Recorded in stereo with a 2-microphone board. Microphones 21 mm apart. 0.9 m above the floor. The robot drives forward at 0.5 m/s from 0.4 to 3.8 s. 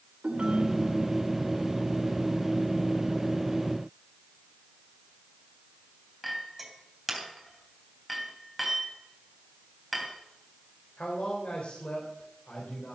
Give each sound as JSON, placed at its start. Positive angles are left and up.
{"t": 0.2, "sound": "a ringtone", "side_deg": -55, "distance_m": 2.5}
{"t": 6.2, "sound": "a clink", "side_deg": -5, "distance_m": 3.0}
{"t": 11.0, "sound": "a man speaking", "side_deg": 80, "distance_m": 3.5}